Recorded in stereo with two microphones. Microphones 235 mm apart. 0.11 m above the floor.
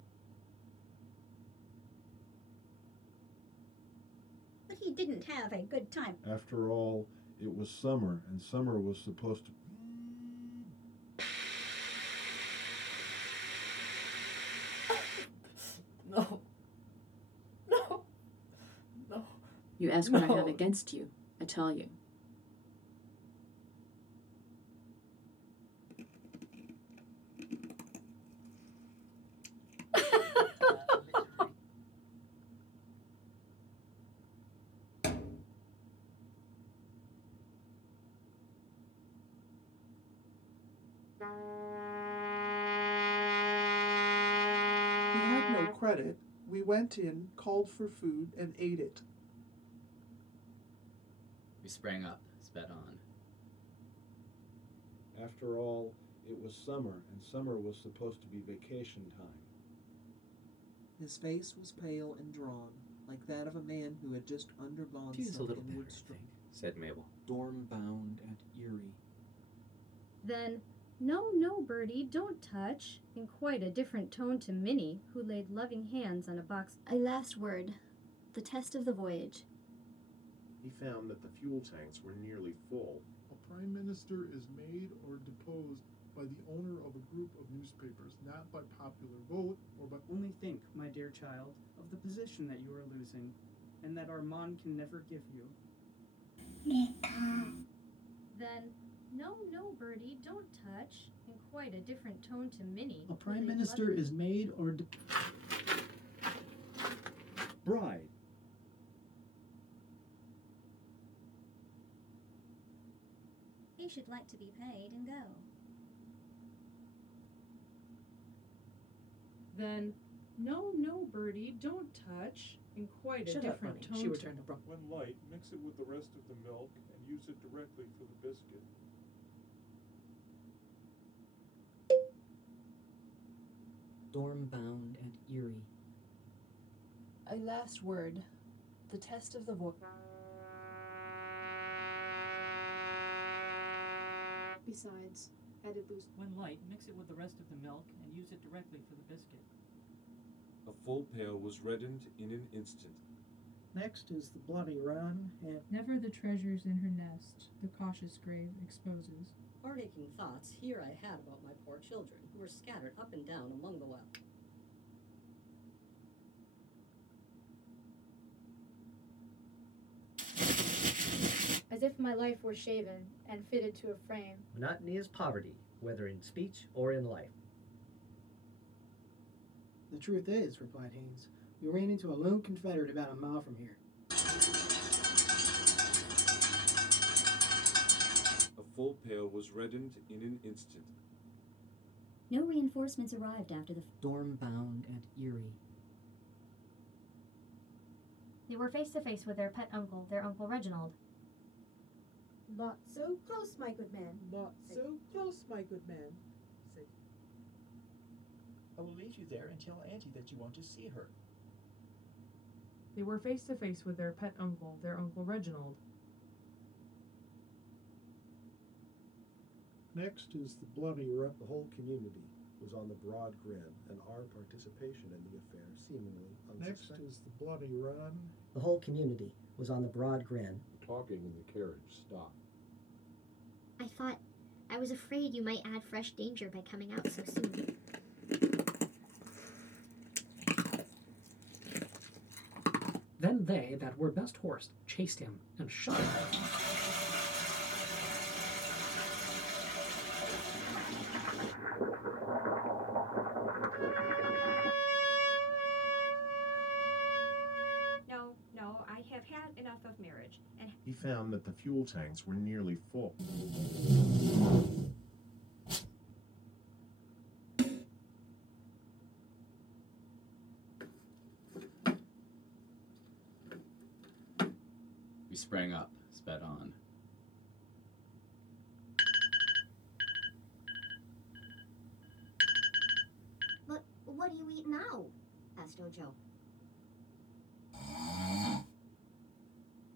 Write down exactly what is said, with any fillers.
But he didn't have a good time. After all, it was summer, and summer was supposed to... No. No. No. You ask what no. I have against you. I tell you. Credit, we went in, called for food, and ate it. We sprang up, sped on. After all, it was summer, and summer was supposed to be vacation time. His face was pale and drawn, like that of a man who had just undergone She's some inward struggle, said Mabel. Storm-bound and eerie. Then... No, no, Bertie, don't touch, in quite a different tone to Minnie, who laid loving hands on a box. A last word. The test of the voyage. He found that the fuel tanks were nearly full. A prime minister is made or deposed by the owner of a group of newspapers, not by popular vote or by... Only think, my dear child, of the position that you are losing, and that Armand can never give you. Then... No, no, Bertie, don't touch, in quite a different tone to Minnie. A prime minister is made or... De- Bride. He should like to be paid and go. Then, no, no, Bertie, don't touch, in quite a Shut different up, tone. She returned abruptly. When light, mix it with the rest of the milk and use it directly for the biscuit. Storm-bound and eerie. A last word. The test of the voice. Besides, added boost. When light, mix it with the rest of the milk and use it directly for the biscuit. A full pail was reddened in an instant. Next is the bloody run, and... Never the treasures in her nest, the cautious grave exposes. Heart-aching thoughts here I had about my poor children, who were scattered up and down among the well. As if my life were shaven and fitted to a frame. Monotony is poverty, whether in speech or in life. The truth is, replied Haynes, we ran into a lone Confederate about a mile from here. A full pail was reddened in an instant. No reinforcements arrived after the... Storm-bound and eerie. They were face to face with their pet uncle, their Uncle Reginald. Not so close, my good man. Not so close, my good man. Say. I will leave you there and tell Auntie that you want to see her. They were face to face with their pet uncle, their Uncle Reginald. Next is the bloody run. The whole community was on the broad grin, and our participation in the affair seemingly unsuspected. Next is the bloody run. The whole community was on the broad grin. The talking in the carriage stopped. I thought, I was afraid you might add fresh danger by coming out so soon. Then they that were best horsed chased him and shot him. No, no, I have had enough of marriage. And he found that the fuel tanks were nearly full. We sprang up, sped on. But what do you eat now? Asked Ojo.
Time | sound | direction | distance
4.7 | a woman speaking | 15° left (ahead or behind) | 1.4 m
6.2 | a man speaking | 20° left (ahead or behind) | 1.1 m
9.6 | a phone buzzing | 5° right (ahead or behind) | 2.5 m
11.2 | a hiss | 50° right (ahead or behind) | 0.6 m
14.9 | crying | 10° right (ahead or behind) | 1.6 m
19.8 | a woman speaking | 10° right (ahead or behind) | 1.3 m
25.9 | chewing | 30° left (ahead or behind) | 0.8 m
29.9 | a giggle | 20° right (ahead or behind) | 2.0 m
35.0 | a thud | 45° left (ahead or behind) | 1.0 m
41.2 | a trumpet | 45° right (ahead or behind) | 2 m
45.1 | a woman speaking | 20° right (ahead or behind) | 1.5 m
51.6 | a man speaking | centre (ahead or behind) | 1.8 m
55.1 | a man speaking | 25° left (ahead or behind) | 1.2 m
61.0 | a woman speaking | 20° left (ahead or behind) | 1.6 m
65.1 | a man speaking | 35° right (ahead or behind) | 1.3 m
67.3 | a man speaking | 30° right (ahead or behind) | 1.7 m
70.2 | a woman speaking | centre (ahead or behind) | 1.1 m
76.9 | a woman speaking | centre (ahead or behind) | 1.1 m
80.6 | a man speaking | 15° right (ahead or behind) | 1.6 m
83.3 | a man speaking | 20° left (ahead or behind) | 1.2 m
90.1 | a man speaking | 20° left (ahead or behind) | 1.3 m
96.4 | a child speaking | 30° left (ahead or behind) | 0.9 m
98.3 | a woman speaking | 5° right (ahead or behind) | 1.5 m
103.1 | a man speaking | 25° left (ahead or behind) | 1.3 m
104.9 | footsteps | 75° right (ahead or behind) | 1.1 m
107.7 | a man speaking | centre (ahead or behind) | 1.9 m
113.8 | a woman speaking | 35° right (ahead or behind) | 1.4 m
119.5 | a woman speaking | 25° left (ahead or behind) | 1.5 m
123.3 | a woman speaking | 5° left (ahead or behind) | 1.8 m
124.7 | a man speaking | 20° right (ahead or behind) | 2.0 m
131.9 | a cowbell | 20° right (ahead or behind) | 0.5 m
134.1 | a man speaking | 25° left (ahead or behind) | 1.4 m
137.3 | a woman speaking | 15° right (ahead or behind) | 2.5 m
139.8 | a trumpet | 45° right (ahead or behind) | 0.8 m
144.7 | a woman speaking | 30° right (ahead or behind) | 2 m
146.2 | a man speaking | 30° right (ahead or behind) | 2.5 m
150.7 | a man speaking | 30° left (ahead or behind) | 1.5 m
153.7 | a man speaking | 15° right (ahead or behind) | 1.4 m
155.7 | a woman speaking | 45° left (ahead or behind) | 1.5 m
159.6 | a man speaking | 30° left (ahead or behind) | 1.2 m
164.1 | a finger snap | 5° right (ahead or behind) | 1.0 m
170.2 | crumpling | 35° right (ahead or behind) | 0.5 m
171.7 | a woman speaking | 40° right (ahead or behind) | 2.0 m
174.5 | a man speaking | 5° left (ahead or behind) | 1.3 m
179.9 | a man speaking | 15° right (ahead or behind) | 1.3 m
184.1 | a bird | 20° left (ahead or behind) | 1.1 m
188.6 | a man speaking | 25° right (ahead or behind) | 1.4 m
192.3 | a woman speaking | 25° left (ahead or behind) | 1.2 m
194.0 | a man speaking | 45° right (ahead or behind) | 2 m
198.5 | a woman speaking | 15° right (ahead or behind) | 2.5 m
202.5 | a woman speaking | 15° left (ahead or behind) | 1.5 m
204.2 | a woman speaking | 45° right (ahead or behind) | 2 m
208.8 | a man speaking | 25° right (ahead or behind) | 2 m
213.0 | a woman speaking | 20° left (ahead or behind) | 1.1 m
219.9 | a man speaking | 25° right (ahead or behind) | 1.8 m
221.4 | a man speaking | 10° left (ahead or behind) | 1.1 m
226.6 | a man speaking | 50° right (ahead or behind) | 2 m
228.6 | a man speaking | 5° left (ahead or behind) | 1.4 m
230.7 | a man speaking | 15° right (ahead or behind) | 1.7 m
233.8 | a woman speaking | 5° left (ahead or behind) | 2.0 m
237.0 | chewing | 10° left (ahead or behind) | 0.6 m
243.2 | a man speaking | 5° left (ahead or behind) | 1.8 m
245.9 | a toilet flushing | 30° right (ahead or behind) | 1.8 m
250.5 | boiling | 20° right (ahead or behind) | 1.3 m
253.7 | a trumpet | 10° right (ahead or behind) | 1.3 m
258.1 | a woman speaking | 10° left (ahead or behind) | 1.2 m
260.9 | a man speaking | 20° left (ahead or behind) | 1.1 m
263.2 | tape being pulled | 15° right (ahead or behind) | 2.5 m
267.6 | a snare drum | 50° right (ahead or behind) | 0.9 m
270.8 | a drawer | 20° left (ahead or behind) | 0.8 m
275.3 | a man speaking | 20° left (ahead or behind) | 1.5 m
279.0 | an alarm | 5° right (ahead or behind) | 0.9 m
283.7 | a woman speaking | 15° left (ahead or behind) | 1.7 m
287.7 | snoring | 20° right (ahead or behind) | 2.5 m